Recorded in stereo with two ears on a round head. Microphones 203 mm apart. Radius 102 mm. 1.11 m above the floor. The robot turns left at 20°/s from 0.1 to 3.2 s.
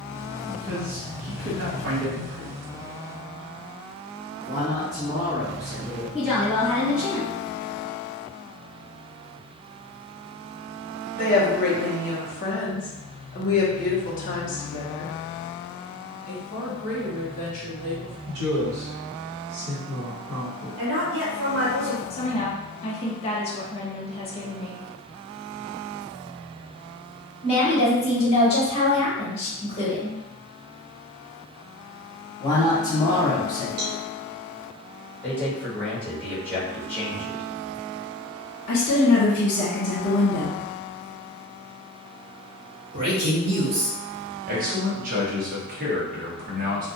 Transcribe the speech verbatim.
Because he could not find it. Why not tomorrow? said Leah. 一长流还能这样 They have a great many young friends, and we have beautiful times together. A far greater adventure lay before Jules. And not yet from my bosom. Somehow, I think that is what Redmond has given me. Mammy doesn't seem to know just how it happened, she concluded. Why not tomorrow, said she. They take for granted the objective changes. I stood another few seconds at the window. Breaking news. Excellent judges of character pronounced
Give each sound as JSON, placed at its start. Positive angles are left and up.
{"t": 0.5, "sound": "a man speaking", "azimuth_deg": -30, "distance_m": 1.0}
{"t": 4.5, "sound": "a man speaking", "side_deg": -5, "distance_m": 1.0}
{"t": 6.1, "sound": "a woman speaking", "side_deg": -5, "distance_m": 1.8}
{"t": 11.2, "sound": "a woman speaking", "side_deg": 35, "distance_m": 0.8}
{"t": 16.3, "sound": "a woman speaking", "side_deg": 35, "distance_m": 1.3}
{"t": 18.3, "sound": "a woman speaking", "side_deg": -65, "distance_m": 1.4}
{"t": 20.8, "sound": "a woman speaking", "side_deg": -50, "distance_m": 0.8}
{"t": 22.1, "sound": "a woman speaking", "side_deg": 30, "distance_m": 0.7}
{"t": 27.4, "sound": "a woman speaking", "side_deg": 25, "distance_m": 1.2}
{"t": 32.4, "sound": "a man speaking", "side_deg": 20, "distance_m": 0.7}
{"t": 33.8, "sound": "a cowbell", "side_deg": -50, "distance_m": 0.5}
{"t": 35.2, "sound": "a man speaking", "side_deg": 10, "distance_m": 1.2}
{"t": 38.7, "sound": "a woman speaking", "side_deg": 75, "distance_m": 1.3}
{"t": 42.9, "sound": "a man speaking", "side_deg": -55, "distance_m": 1.3}
{"t": 44.5, "sound": "a man speaking", "side_deg": -40, "distance_m": 0.9}